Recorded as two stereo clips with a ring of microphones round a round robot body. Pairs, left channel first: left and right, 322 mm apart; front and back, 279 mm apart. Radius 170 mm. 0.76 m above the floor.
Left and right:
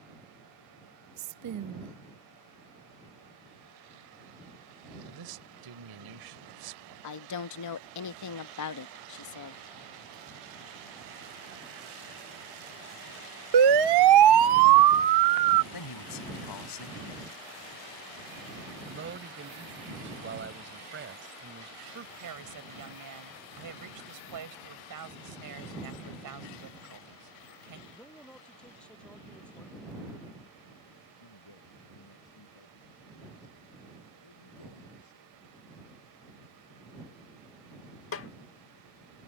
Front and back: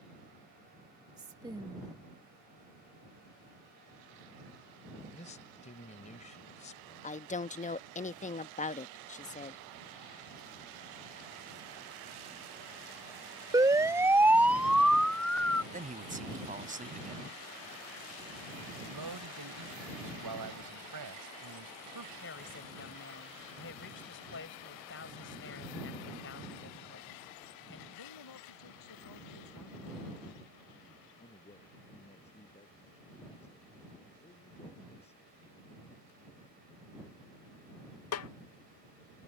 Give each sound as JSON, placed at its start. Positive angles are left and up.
{"t": 1.2, "sound": "a woman speaking", "azimuth_deg": -105}
{"t": 5.1, "sound": "a man speaking", "azimuth_deg": -70}
{"t": 7.0, "sound": "a woman speaking", "azimuth_deg": 65}
{"t": 13.5, "sound": "a siren", "azimuth_deg": -100}
{"t": 15.7, "sound": "a man speaking", "azimuth_deg": 115}
{"t": 18.9, "sound": "a man speaking", "azimuth_deg": -150}
{"t": 22.2, "sound": "a woman speaking", "azimuth_deg": -55}
{"t": 27.9, "sound": "a man speaking", "azimuth_deg": 5}
{"t": 31.2, "sound": "a man speaking", "azimuth_deg": 70}
{"t": 38.1, "sound": "a snare drum", "azimuth_deg": 35}